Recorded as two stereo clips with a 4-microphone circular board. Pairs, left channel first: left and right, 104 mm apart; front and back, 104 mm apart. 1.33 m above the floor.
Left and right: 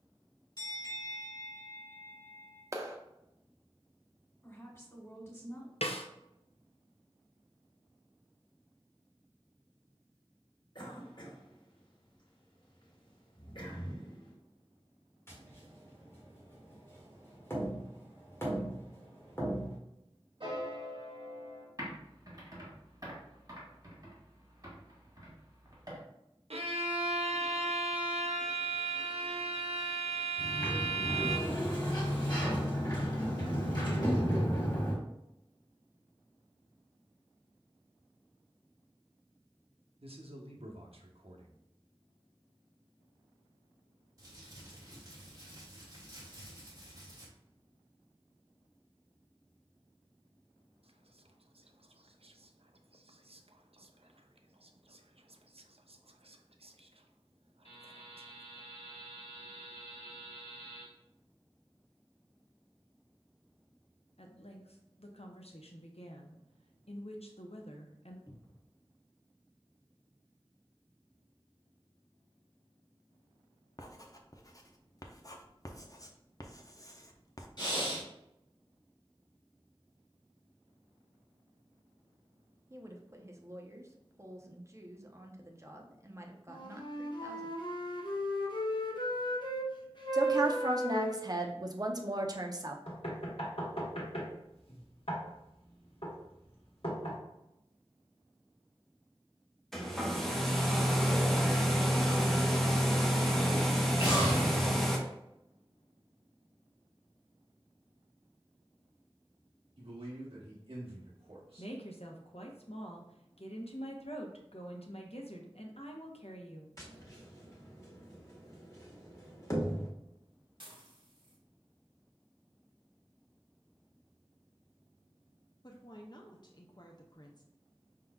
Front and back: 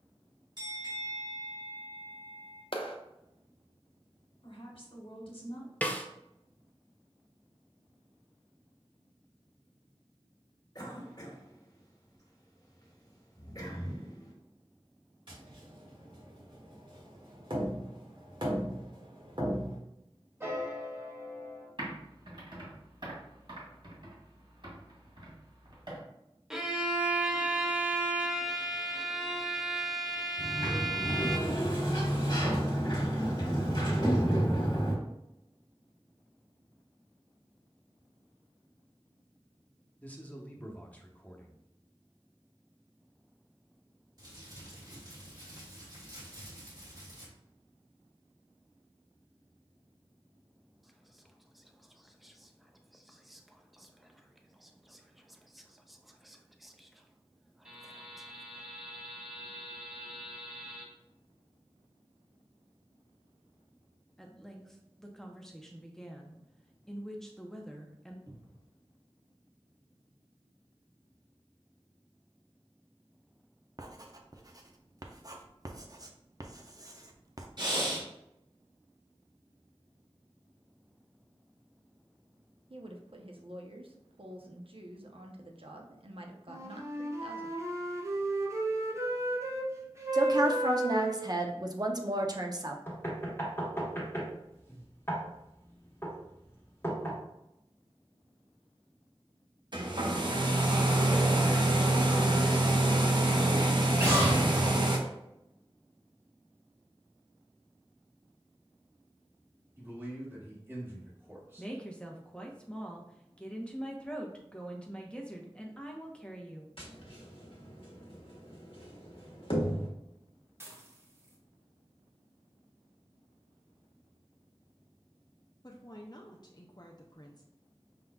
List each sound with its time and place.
0.6 s a bell: 135° left, 2.5 m
2.7 s a clap: 30° right, 0.6 m
4.4 s a woman speaking: 25° left, 1.5 m
5.8 s a snare drum: 75° left, 0.5 m
10.8 s a cough: 50° left, 1.4 m
15.3 s tapping: 155° left, 1.7 m
20.4 s a piano: 115° right, 1.3 m
21.8 s typing on a keyboard: 145° right, 2 m
26.5 s a violin: 95° right, 0.6 m
30.4 s a sliding door: 45° left, 1.5 m
40.0 s a man speaking: 75° right, 0.9 m
44.2 s crumpling: 135° right, 1.9 m
50.8 s whispering: 90° right, 0.5 m
57.6 s a buzzer: 100° left, 1.8 m
64.2 s a woman speaking: 85° left, 0.6 m
68.3 s a cupboard door: 130° left, 0.8 m
73.8 s writing: 135° left, 0.5 m
77.6 s breathing: 135° left, 1.4 m
82.7 s a woman speaking: 150° right, 0.7 m
86.5 s a flute: 125° left, 0.7 m
90.1 s a woman speaking: 135° right, 0.6 m
92.9 s knocking: 65° left, 1.2 m
99.7 s a hair dryer: 175° left, 0.7 m
104.0 s an explosion: 115° left, 2.5 m
109.8 s a man speaking: 110° right, 1.5 m
111.6 s a woman speaking: 80° left, 0.8 m
116.8 s tapping: 30° left, 1.1 m
120.6 s dishes clattering: 120° right, 1.2 m
125.6 s a woman speaking: 45° left, 0.5 m